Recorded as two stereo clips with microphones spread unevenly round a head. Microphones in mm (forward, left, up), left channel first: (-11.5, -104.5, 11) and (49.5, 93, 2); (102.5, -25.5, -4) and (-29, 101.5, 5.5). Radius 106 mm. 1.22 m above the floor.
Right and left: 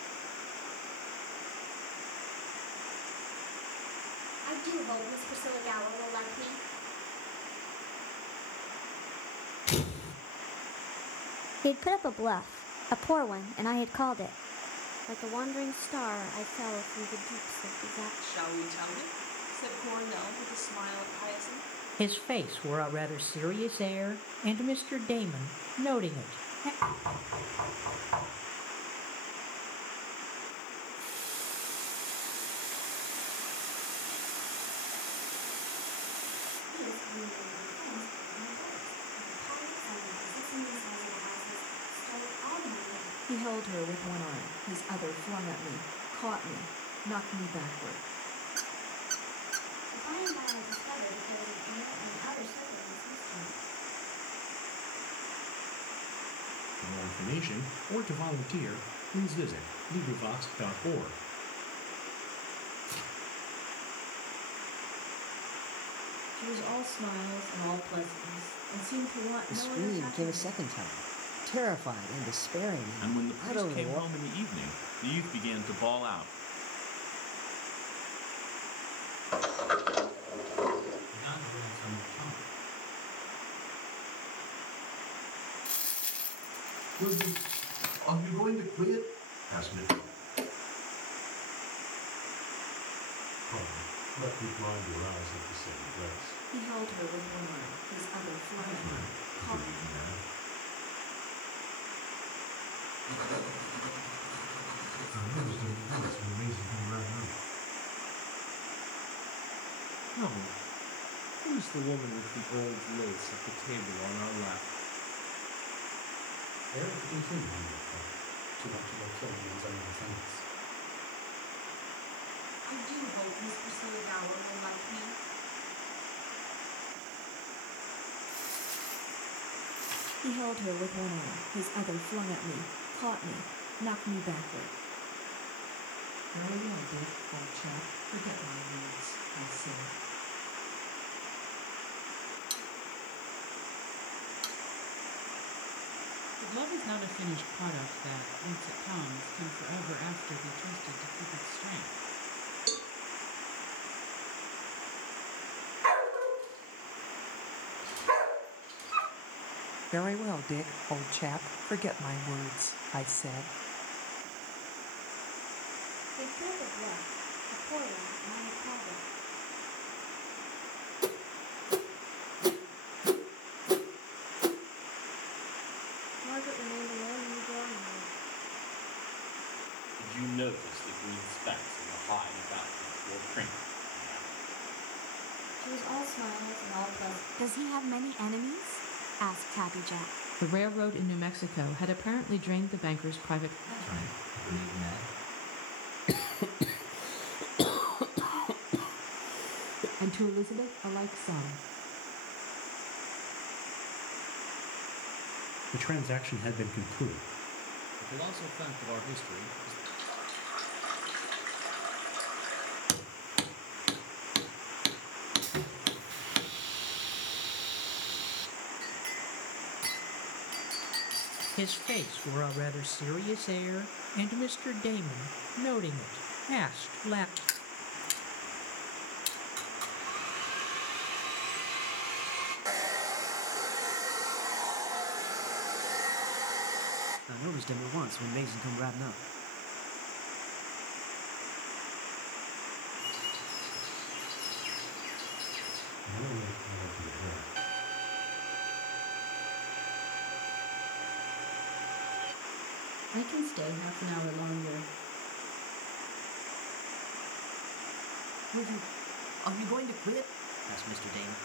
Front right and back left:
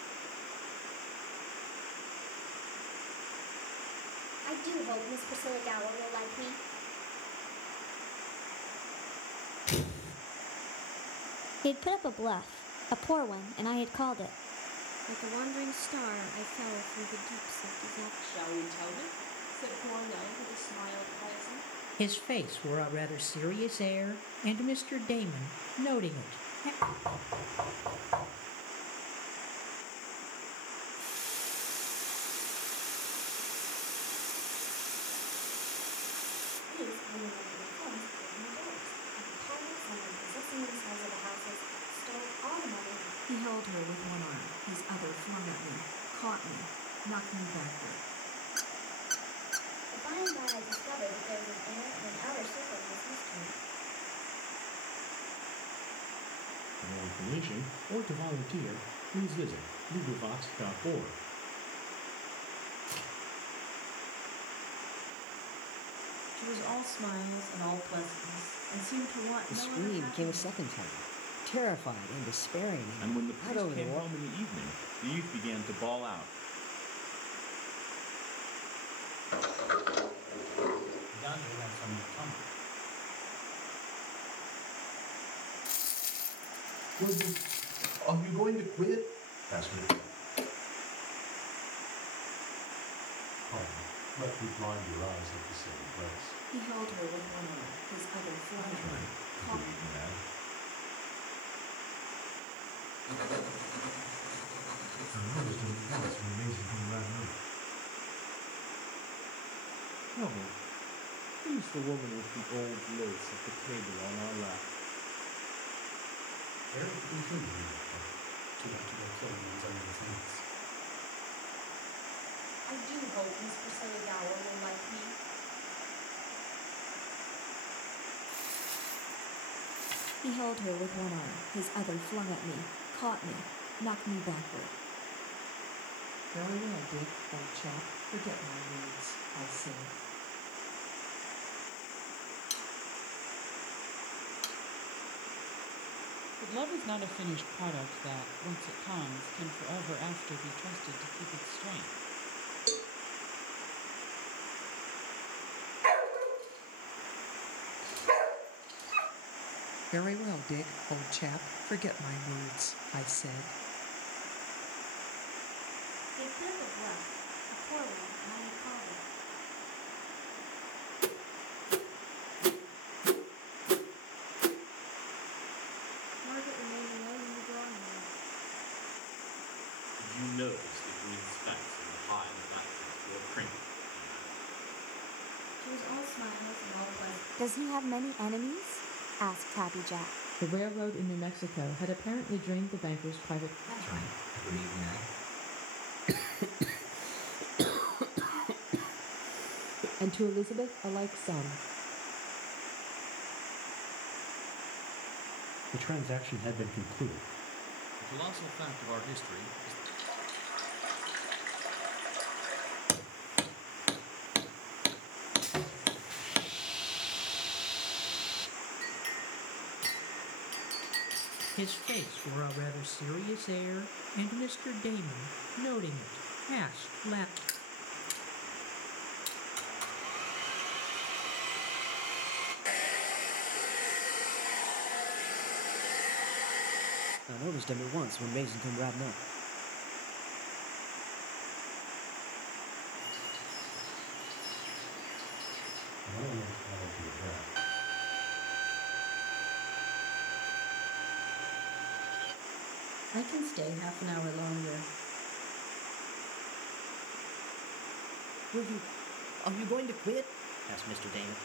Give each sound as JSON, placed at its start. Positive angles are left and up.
{"t": 4.5, "sound": "a woman speaking", "azimuth_deg": 90, "distance_m": 4.0}
{"t": 9.7, "sound": "a camera shutter", "azimuth_deg": -75, "distance_m": 1.0}
{"t": 11.6, "sound": "a woman speaking", "azimuth_deg": -40, "distance_m": 0.5}
{"t": 15.1, "sound": "a woman speaking", "azimuth_deg": 170, "distance_m": 0.6}
{"t": 18.2, "sound": "a woman speaking", "azimuth_deg": -110, "distance_m": 2.5}
{"t": 22.0, "sound": "a man speaking", "azimuth_deg": -10, "distance_m": 1.1}
{"t": 26.8, "sound": "knocking", "azimuth_deg": 70, "distance_m": 4.5}
{"t": 31.0, "sound": "a running tap", "azimuth_deg": 45, "distance_m": 3.0}
{"t": 36.7, "sound": "a woman speaking", "azimuth_deg": 70, "distance_m": 5.5}
{"t": 43.3, "sound": "a woman speaking", "azimuth_deg": 160, "distance_m": 1.5}
{"t": 48.6, "sound": "a squeak", "azimuth_deg": 50, "distance_m": 1.0}
{"t": 49.9, "sound": "a woman speaking", "azimuth_deg": 65, "distance_m": 6.5}
{"t": 56.8, "sound": "a man speaking", "azimuth_deg": -155, "distance_m": 1.7}
{"t": 62.9, "sound": "a crack", "azimuth_deg": 95, "distance_m": 7.5}
{"t": 66.4, "sound": "a woman speaking", "azimuth_deg": 115, "distance_m": 2.5}
{"t": 69.5, "sound": "a man speaking", "azimuth_deg": 5, "distance_m": 1.0}
{"t": 73.0, "sound": "a man speaking", "azimuth_deg": -135, "distance_m": 1.2}
{"t": 79.3, "sound": "a sliding door", "azimuth_deg": -20, "distance_m": 2.5}
{"t": 81.1, "sound": "a man speaking", "azimuth_deg": 65, "distance_m": 5.0}
{"t": 85.7, "sound": "a dropped coin", "azimuth_deg": -25, "distance_m": 1.4}
{"t": 87.0, "sound": "a man speaking", "azimuth_deg": 90, "distance_m": 7.0}
{"t": 89.9, "sound": "a pop", "azimuth_deg": 15, "distance_m": 1.2}
{"t": 93.5, "sound": "a man speaking", "azimuth_deg": 70, "distance_m": 8.0}
{"t": 96.5, "sound": "a woman speaking", "azimuth_deg": 95, "distance_m": 3.0}
{"t": 98.6, "sound": "a man speaking", "azimuth_deg": 85, "distance_m": 6.0}
{"t": 103.1, "sound": "writing", "azimuth_deg": 105, "distance_m": 4.0}
{"t": 105.1, "sound": "a man speaking", "azimuth_deg": 95, "distance_m": 8.5}
{"t": 110.2, "sound": "a man speaking", "azimuth_deg": -145, "distance_m": 0.9}
{"t": 116.7, "sound": "a man speaking", "azimuth_deg": 130, "distance_m": 3.0}
{"t": 122.7, "sound": "a woman speaking", "azimuth_deg": 90, "distance_m": 7.0}
{"t": 128.3, "sound": "a dropped coin", "azimuth_deg": 80, "distance_m": 5.5}
{"t": 130.2, "sound": "a woman speaking", "azimuth_deg": 15, "distance_m": 1.1}
{"t": 136.3, "sound": "a woman speaking", "azimuth_deg": 75, "distance_m": 1.9}
{"t": 142.5, "sound": "a bell", "azimuth_deg": 5, "distance_m": 1.4}
{"t": 146.4, "sound": "a woman speaking", "azimuth_deg": 80, "distance_m": 1.0}
{"t": 152.7, "sound": "a cowbell", "azimuth_deg": 90, "distance_m": 1.9}
{"t": 155.8, "sound": "a dog barking", "azimuth_deg": 100, "distance_m": 1.5}
{"t": 159.9, "sound": "a woman speaking", "azimuth_deg": -25, "distance_m": 0.9}
{"t": 166.2, "sound": "a woman speaking", "azimuth_deg": 130, "distance_m": 2.0}
{"t": 171.0, "sound": "a whoosh", "azimuth_deg": 145, "distance_m": 1.2}
{"t": 176.2, "sound": "a woman speaking", "azimuth_deg": 180, "distance_m": 1.4}
{"t": 180.0, "sound": "a man speaking", "azimuth_deg": -55, "distance_m": 3.0}
{"t": 185.6, "sound": "a woman speaking", "azimuth_deg": -90, "distance_m": 3.0}
{"t": 187.4, "sound": "a woman speaking", "azimuth_deg": 60, "distance_m": 0.5}
{"t": 190.4, "sound": "a woman speaking", "azimuth_deg": -115, "distance_m": 0.7}
{"t": 193.7, "sound": "a man speaking", "azimuth_deg": 55, "distance_m": 4.5}
{"t": 196.1, "sound": "a cough", "azimuth_deg": -175, "distance_m": 0.6}
{"t": 200.0, "sound": "a woman speaking", "azimuth_deg": 70, "distance_m": 0.7}
{"t": 205.7, "sound": "a man speaking", "azimuth_deg": -160, "distance_m": 1.1}
{"t": 208.0, "sound": "a man speaking", "azimuth_deg": 125, "distance_m": 1.4}
{"t": 209.8, "sound": "a running tap", "azimuth_deg": 95, "distance_m": 4.5}
{"t": 212.9, "sound": "hammering", "azimuth_deg": 60, "distance_m": 1.3}
{"t": 215.4, "sound": "sawing", "azimuth_deg": 50, "distance_m": 0.9}
{"t": 218.8, "sound": "a clink", "azimuth_deg": 85, "distance_m": 5.5}
{"t": 221.6, "sound": "a man speaking", "azimuth_deg": -70, "distance_m": 0.9}
{"t": 227.4, "sound": "crushing", "azimuth_deg": -95, "distance_m": 2.5}
{"t": 229.6, "sound": "a blender", "azimuth_deg": 85, "distance_m": 6.0}
{"t": 232.7, "sound": "a hair dryer", "azimuth_deg": 0, "distance_m": 0.9}
{"t": 237.3, "sound": "a man speaking", "azimuth_deg": 75, "distance_m": 0.7}
{"t": 243.0, "sound": "a bird", "azimuth_deg": -150, "distance_m": 2.5}
{"t": 246.1, "sound": "a man speaking", "azimuth_deg": 80, "distance_m": 6.0}
{"t": 247.6, "sound": "a violin", "azimuth_deg": 130, "distance_m": 0.7}
{"t": 253.1, "sound": "a woman speaking", "azimuth_deg": 105, "distance_m": 1.5}
{"t": 258.5, "sound": "a man speaking", "azimuth_deg": 85, "distance_m": 0.8}